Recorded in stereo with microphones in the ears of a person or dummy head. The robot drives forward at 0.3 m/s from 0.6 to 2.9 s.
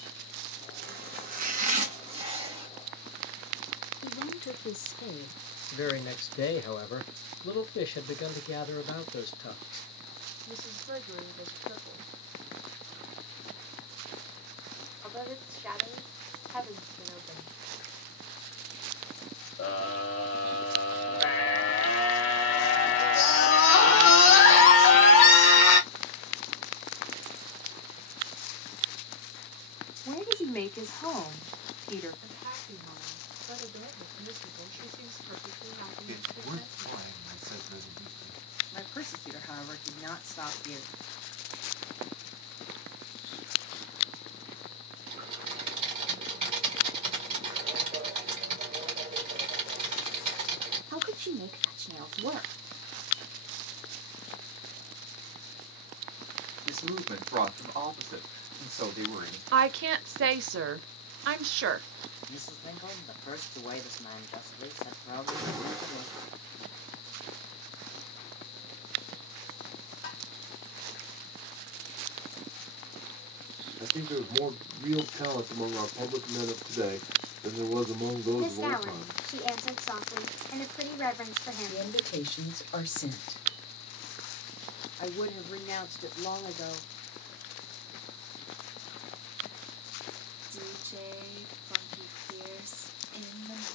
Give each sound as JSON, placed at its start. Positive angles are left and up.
{"t": 0.8, "sound": "chopping", "side_deg": -40, "distance_m": 0.5}
{"t": 4.0, "sound": "a woman speaking", "side_deg": 60, "distance_m": 0.8}
{"t": 5.7, "sound": "a man speaking", "side_deg": 60, "distance_m": 0.5}
{"t": 10.4, "sound": "a woman speaking", "side_deg": -50, "distance_m": 1.6}
{"t": 15.0, "sound": "a woman speaking", "side_deg": 0, "distance_m": 1.4}
{"t": 19.6, "sound": "a scream", "side_deg": 80, "distance_m": 1.3}
{"t": 30.1, "sound": "a woman speaking", "side_deg": 20, "distance_m": 1.2}
{"t": 32.2, "sound": "a woman speaking", "side_deg": -55, "distance_m": 1.6}
{"t": 36.1, "sound": "a man speaking", "side_deg": -60, "distance_m": 2.0}
{"t": 38.7, "sound": "a man speaking", "side_deg": 25, "distance_m": 1.1}
{"t": 45.1, "sound": "typing on a keyboard", "side_deg": -35, "distance_m": 1.9}
{"t": 50.9, "sound": "a woman speaking", "side_deg": -40, "distance_m": 0.6}
{"t": 56.6, "sound": "a woman speaking", "side_deg": -45, "distance_m": 1.8}
{"t": 59.5, "sound": "a woman speaking", "side_deg": -60, "distance_m": 0.5}
{"t": 62.3, "sound": "a man speaking", "side_deg": 40, "distance_m": 1.0}
{"t": 65.3, "sound": "a splash", "side_deg": -20, "distance_m": 1.4}
{"t": 70.0, "sound": "tapping", "side_deg": 75, "distance_m": 1.4}
{"t": 73.8, "sound": "a man speaking", "side_deg": -20, "distance_m": 1.3}
{"t": 78.4, "sound": "a woman speaking", "side_deg": 25, "distance_m": 1.2}
{"t": 81.7, "sound": "a woman speaking", "side_deg": 60, "distance_m": 1.6}
{"t": 85.0, "sound": "a woman speaking", "side_deg": 45, "distance_m": 0.7}
{"t": 90.5, "sound": "a woman speaking", "side_deg": -5, "distance_m": 1.0}